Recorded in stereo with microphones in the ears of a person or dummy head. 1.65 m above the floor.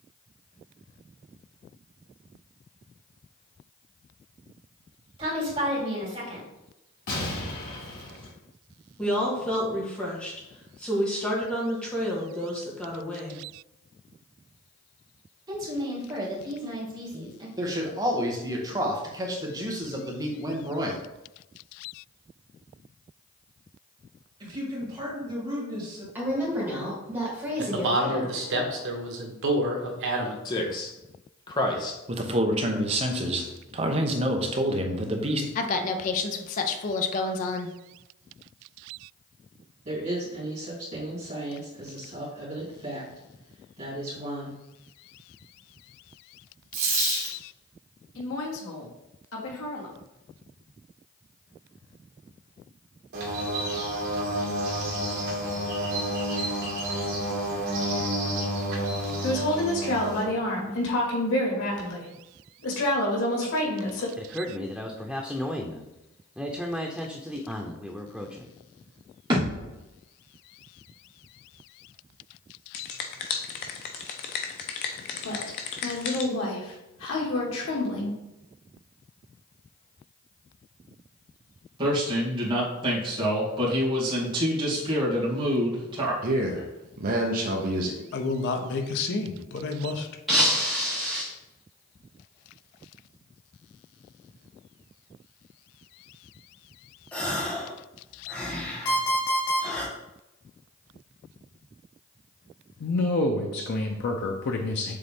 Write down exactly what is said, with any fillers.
Tommy spotted me in a second. We all felt refreshed, so we started on the trail of those that got away. Hence we may infer that these nine species... There should always be a trough to catch the juices of the meat when brewing. If you can pardon the rudeness of... I remember now, that phrase... At the bottom of the steps there was a door of adamant. Six. Christ. With the full return of his senses, Tarzan's nose told him that the beast... I've got no patience with such foolish goings-on. There is any such thing in science as a self-evident fact. That is wrong. In Moinsville, up in Harlem. He was holding the Strala by the arm and talking very rapidly. The Strala was almost frightened at such... It occurred to me that I was perhaps annoying them, and I turned my attention to the island we were approaching. But, my little wife, how you are trembling. Thurston did not think so, but he was in too dispirited a mood to... Here, man shall be as... I will not make a scene, but I must... No, exclaimed Parker, putting his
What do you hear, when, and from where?
5.2 s a woman speaking: 35° right (ahead or behind), 3 m
7.1 s an explosion: 55° left (ahead or behind), 3.5 m
9.0 s a woman speaking: 10° left (ahead or behind), 1.7 m
15.5 s a woman speaking: 25° right (ahead or behind), 2 m
17.6 s a man speaking: 20° right (ahead or behind), 1.5 m
24.4 s a woman speaking: 25° right (ahead or behind), 3 m
26.1 s a woman speaking: 10° right (ahead or behind), 3 m
27.6 s a man speaking: 70° right (ahead or behind), 1.5 m
30.4 s a man speaking: 25° left (ahead or behind), 1.3 m
32.1 s a man speaking: 35° right (ahead or behind), 1.1 m
35.5 s a woman speaking: 50° left (ahead or behind), 0.8 m
39.9 s a woman speaking: 40° right (ahead or behind), 3 m
46.7 s a dropped coin: 55° right (ahead or behind), 1.6 m
48.1 s a woman speaking: 85° left, 1.2 m
53.1 s a bird: 55° right (ahead or behind), 1.7 m
59.2 s a woman speaking: 70° left (ahead or behind), 2 m
64.2 s a man speaking: 5° right (ahead or behind), 0.6 m
69.3 s a thud: 25° right (ahead or behind), 2 m
72.7 s a finger snap: 35° left (ahead or behind), 0.6 m
75.2 s a woman speaking: 80° left, 2 m
81.8 s a man speaking: 25° right (ahead or behind), 2.5 m
86.2 s a man speaking: 50° right (ahead or behind), 0.9 m
88.1 s a man speaking: 70° left (ahead or behind), 0.9 m
90.3 s breaking glass: centre (ahead or behind), 1.2 m
97.1 s a gasp: 10° left (ahead or behind), 1.5 m
98.8 s an alarm clock: 65° left (ahead or behind), 2.5 m
102.8 s a man speaking: 55° left (ahead or behind), 0.7 m